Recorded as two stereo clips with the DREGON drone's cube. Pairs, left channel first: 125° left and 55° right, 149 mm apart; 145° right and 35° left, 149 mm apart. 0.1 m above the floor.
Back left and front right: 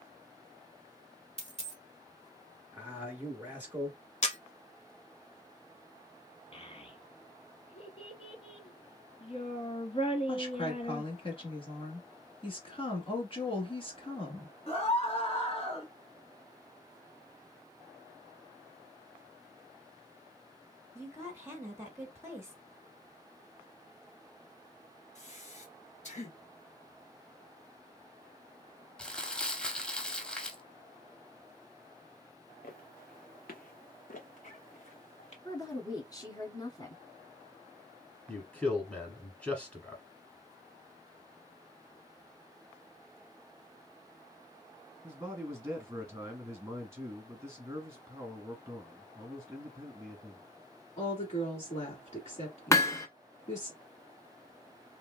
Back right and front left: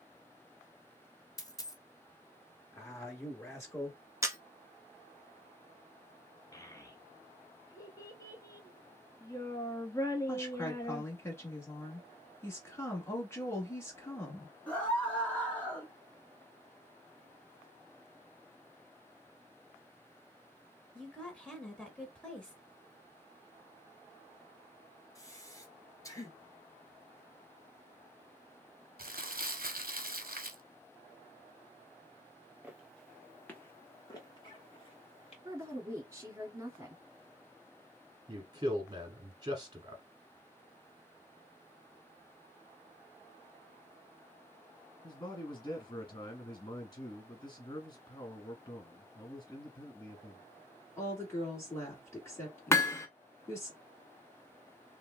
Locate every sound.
1.4 s a dropped coin: 85° right, 0.6 m
2.7 s a man speaking: 115° right, 1.3 m
4.2 s a camera shutter: 100° left, 0.9 m
6.5 s a child speaking: 155° left, 0.9 m
10.3 s a woman speaking: 150° left, 2 m
14.7 s a scream: 140° left, 2 m
20.9 s a woman speaking: 85° right, 1.1 m
25.1 s breathing: 150° left, 1.4 m
29.0 s crumpling: 40° left, 0.7 m
32.6 s footsteps: 115° left, 1.1 m; by 35.4 s 170° left, 1.8 m
35.5 s a woman speaking: 90° left, 1.6 m
38.3 s a man speaking: 50° left, 1.2 m
45.0 s a man speaking: 115° right, 2 m
51.0 s a woman speaking: 150° left, 2 m
52.7 s hammering: 170° left, 1.0 m